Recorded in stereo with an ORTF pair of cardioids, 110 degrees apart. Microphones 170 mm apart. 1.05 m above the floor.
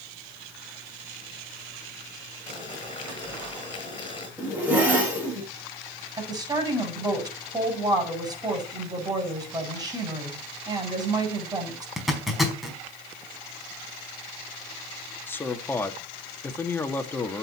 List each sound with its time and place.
2.5 s boiling: 30° left, 7.5 m
4.4 s a zipper: 10° right, 9.5 m
6.2 s a woman speaking: 25° right, 8.5 m
12.0 s a zipper: straight ahead, 4.5 m
15.3 s a man speaking: 15° left, 2 m